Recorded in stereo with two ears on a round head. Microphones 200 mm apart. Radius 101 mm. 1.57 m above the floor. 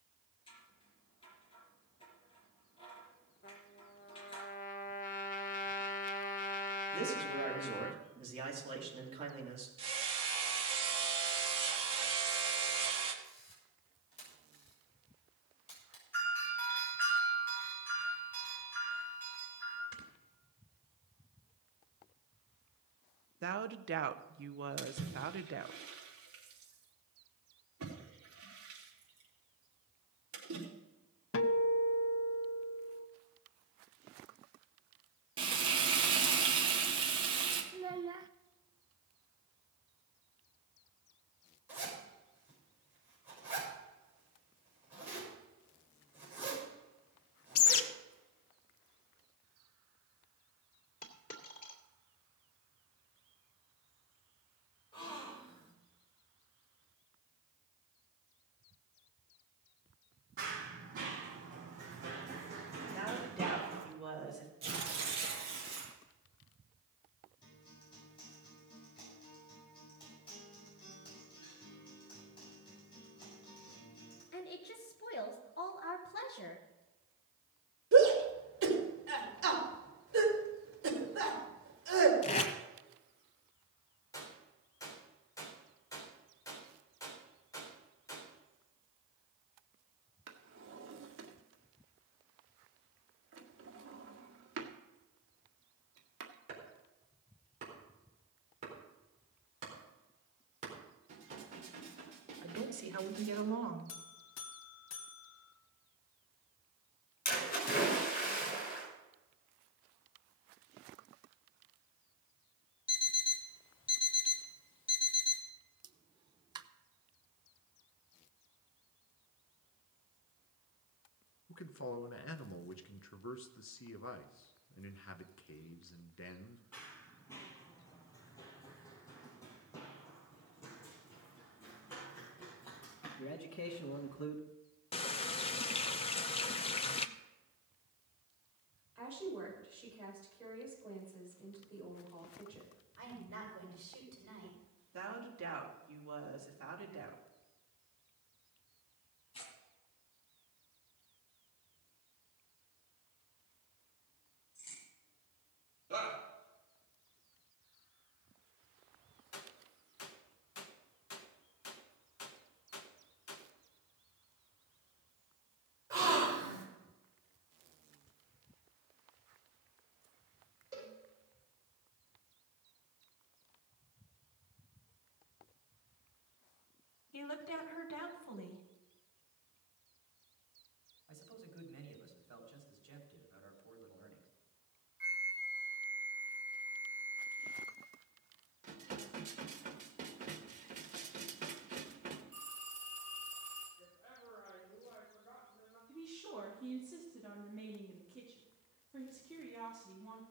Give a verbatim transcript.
This is where I resort, is the isolation and kindliness. Without a doubt, you was, without a doubt. And it just spoils all our pleasure. I don't see how we can get along. Who can follow an animal which can traverse the sea of ice and inhabit caves and dens? Your education will include... As she worked, she cast curious glances into the old hall kitchen. I am not going to shoot tonight. Without a doubt, you was, without a doubt. He looked at her doubtfully. I suppose a good many of us have felt just as Jeff did about our poor little earnings. If ever I knew I'd forgotten enough. To be sure, he insisted on remaining in the kitchen, for his curiosity wanted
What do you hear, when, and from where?
0.5 s scissors: 25° left (ahead or behind), 4 m
3.4 s a trumpet: 40° left (ahead or behind), 0.8 m
6.9 s a man speaking: 30° right (ahead or behind), 3.5 m
9.8 s hammering: 25° right (ahead or behind), 1.6 m
13.2 s a camera shutter: 30° left (ahead or behind), 5.5 m
16.1 s a doorbell: 10° left (ahead or behind), 7 m
19.9 s snoring: 70° right (ahead or behind), 2.5 m
23.4 s a woman speaking: 50° right (ahead or behind), 0.7 m
24.8 s a splash: 70° right (ahead or behind), 4 m
31.3 s a guitar: 65° left (ahead or behind), 0.6 m
35.4 s frying: 25° right (ahead or behind), 1.6 m
37.7 s a child speaking: 20° right (ahead or behind), 0.6 m
41.7 s a zipper: 10° right (ahead or behind), 7 m
47.5 s a bird: 70° left (ahead or behind), 0.7 m
51.0 s a dropped coin: 40° left (ahead or behind), 2 m
54.9 s a gasp: 20° left (ahead or behind), 2.5 m
60.4 s running footsteps: 40° right (ahead or behind), 3.5 m; by 63.9 s 25° right (ahead or behind), 5.5 m
62.9 s a woman speaking: centre (ahead or behind), 5.5 m
64.6 s tearing paper: 25° right (ahead or behind), 5 m
67.4 s a guitar: 20° left (ahead or behind), 7.5 m
74.3 s a woman speaking: 45° left (ahead or behind), 1.8 m
77.9 s a shout: 60° right (ahead or behind), 4.5 m
82.2 s tape being pulled: 40° left (ahead or behind), 1.9 m
84.1 s a gunshot: 15° left (ahead or behind), 3.5 m
90.3 s a drawer: 65° right (ahead or behind), 1.8 m
96.5 s chopping: 35° right (ahead or behind), 4 m
101.1 s dishes clattering: 35° right (ahead or behind), 3 m
102.4 s a woman speaking: 80° right, 2 m
103.9 s a buzzer: 65° left (ahead or behind), 1.1 m
107.2 s a splash: 40° left (ahead or behind), 5.5 m
112.9 s an alarm clock: 25° left (ahead or behind), 1.7 m
115.8 s a pop: 20° right (ahead or behind), 0.6 m
121.5 s a man speaking: 65° left (ahead or behind), 1.0 m
126.7 s running footsteps: 10° left (ahead or behind), 1.9 m
133.2 s a man speaking: 65° left (ahead or behind), 1.6 m
134.9 s a running tap: 25° left (ahead or behind), 0.5 m
138.9 s a woman speaking: 10° right (ahead or behind), 7.5 m
143.0 s a woman speaking: 60° right (ahead or behind), 5 m
144.9 s a woman speaking: 65° right (ahead or behind), 3.5 m
149.3 s tearing paper: 25° left (ahead or behind), 2.5 m
154.6 s a crack: 25° left (ahead or behind), 6.5 m
155.9 s a shout: 40° right (ahead or behind), 4 m
159.3 s a gunshot: 70° left (ahead or behind), 1.4 m
165.9 s a gasp: 15° right (ahead or behind), 4 m
170.7 s a cowbell: 20° right (ahead or behind), 6 m
177.1 s a woman speaking: 80° left, 2 m
181.1 s a man speaking: 80° right, 4 m
185.0 s a flute: 5° right (ahead or behind), 3 m
188.6 s dishes clattering: 35° right (ahead or behind), 1.3 m
192.3 s a phone ringing: 25° right (ahead or behind), 6 m
193.8 s a woman speaking: 15° left (ahead or behind), 5 m
195.9 s a woman speaking: 5° right (ahead or behind), 3 m